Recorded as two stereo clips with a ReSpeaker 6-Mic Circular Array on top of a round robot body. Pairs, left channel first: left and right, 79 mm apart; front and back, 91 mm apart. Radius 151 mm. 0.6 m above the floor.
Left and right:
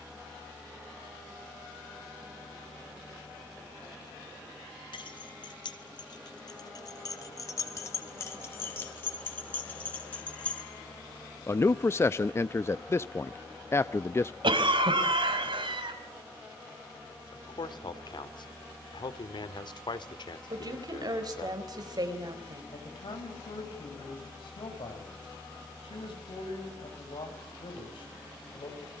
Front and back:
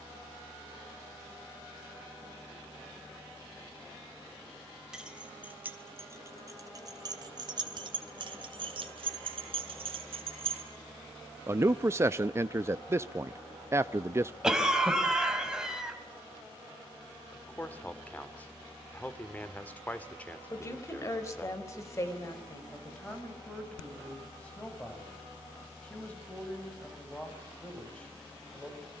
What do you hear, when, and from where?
4.9 s keys jangling: 95° left, 2 m; by 10.7 s 165° left, 4 m
11.5 s a man speaking: 130° left, 0.7 m
14.4 s a cough: 95° right, 4 m
17.3 s a man speaking: 70° left, 2 m
20.5 s a woman speaking: 60° right, 4.5 m
22.7 s a man speaking: 75° left, 6 m